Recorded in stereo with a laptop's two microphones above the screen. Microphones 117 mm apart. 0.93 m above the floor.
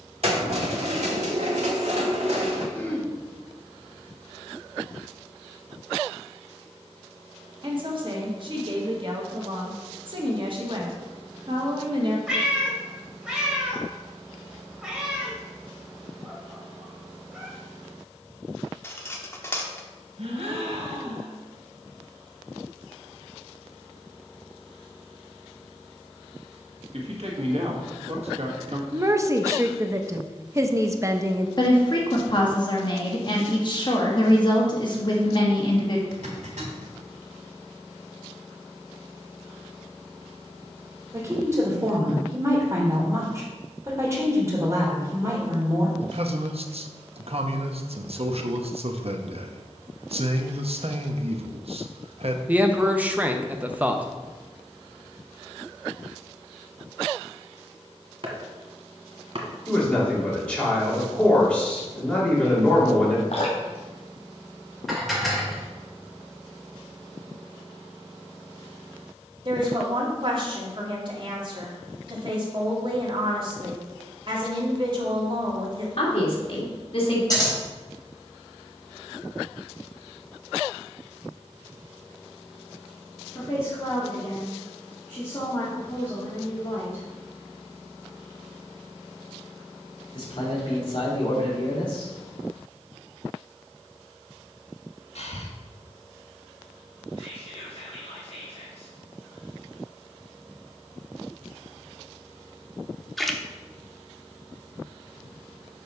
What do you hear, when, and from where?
0.2 s keys jangling: 60° right (ahead or behind), 1.6 m
2.8 s throat clearing: 15° left (ahead or behind), 1.3 m
7.6 s a woman speaking: 45° right (ahead or behind), 1.3 m
12.3 s a cat meowing: 5° right (ahead or behind), 3 m
18.8 s cutlery clinking: 20° left (ahead or behind), 1.0 m
20.2 s a gasp: 60° right (ahead or behind), 3 m
26.9 s a man speaking: 60° right (ahead or behind), 1.5 m
28.9 s a woman speaking: 25° right (ahead or behind), 0.5 m
31.6 s a woman speaking: 40° left (ahead or behind), 1.3 m
36.1 s a zipper: 80° right, 1.5 m
41.1 s a woman speaking: 25° right (ahead or behind), 2.5 m
46.0 s a man speaking: 60° right (ahead or behind), 0.9 m
52.5 s a man speaking: 15° right (ahead or behind), 0.8 m
58.2 s chopping: 55° right (ahead or behind), 1.7 m
59.7 s a man speaking: 10° left (ahead or behind), 3 m
63.3 s dripping: 65° left (ahead or behind), 3 m
64.9 s dishes clattering: centre (ahead or behind), 2.5 m
69.5 s a woman speaking: 45° right (ahead or behind), 2.5 m
76.0 s a woman speaking: 50° left (ahead or behind), 2 m
77.3 s scissors: 35° left (ahead or behind), 3.5 m
83.3 s a woman speaking: 30° left (ahead or behind), 2 m
90.1 s a man speaking: 50° left (ahead or behind), 3 m
95.2 s breathing: 65° left (ahead or behind), 1.1 m
97.2 s whispering: 55° left (ahead or behind), 3.5 m
103.2 s a splash: centre (ahead or behind), 0.8 m